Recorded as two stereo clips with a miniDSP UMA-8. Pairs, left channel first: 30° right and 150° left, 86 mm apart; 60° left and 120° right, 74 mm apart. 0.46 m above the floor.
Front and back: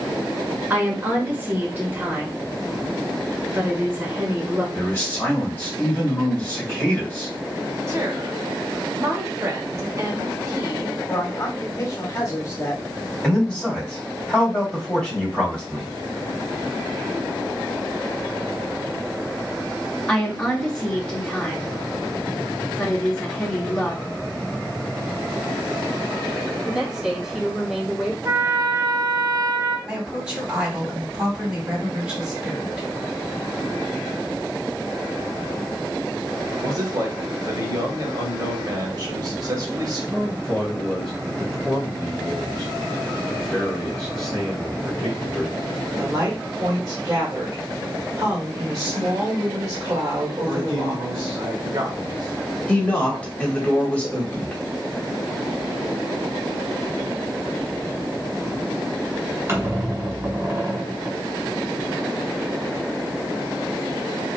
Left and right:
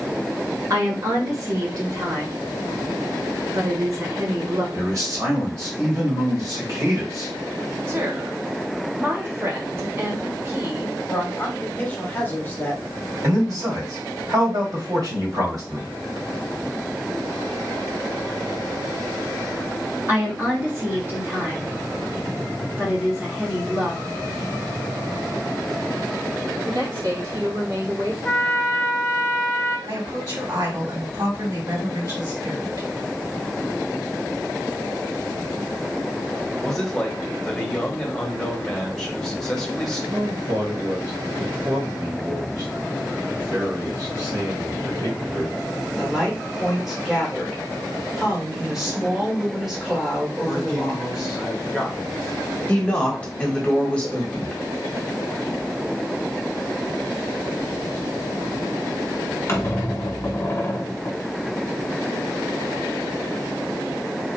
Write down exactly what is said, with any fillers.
I am undeceived in time, but it is a heavy load. There is silence, even among the cicadas. Sir, my friend and he brought occupational hazards that... And then besides, how about the fortune you promised me? I am undeceived in time, but it is a heavy blow. The next day, Tito remained awake. I approach your idol in a properly reverential spirit. Was it likely that a young and unknown man should have successfully smoked? I thought it was informally wolves, various saying particular. The light points gathered, hung in a small luminous cloud over the rocks. He knocked, and the door was opened.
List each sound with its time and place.
0.7 s a woman speaking: 150° right, 1.3 m
4.8 s a man speaking: 90° right, 2 m
7.9 s a woman speaking: 165° right, 1.1 m
11.1 s a man speaking: 5° left, 1.0 m
13.2 s a man speaking: 105° right, 2.5 m
20.1 s a woman speaking: 95° right, 1.4 m
26.6 s a woman speaking: 130° right, 1.9 m
28.2 s a trumpet: 120° left, 1.1 m
29.9 s a woman speaking: 135° right, 2.5 m
36.6 s a man speaking: 140° left, 1.3 m
40.1 s a man speaking: 110° right, 1.6 m
46.0 s a woman speaking: 160° left, 1.5 m
50.5 s a man speaking: 135° left, 1.1 m
52.7 s a woman speaking: 15° left, 1.1 m
59.5 s a squeak: 105° left, 0.9 m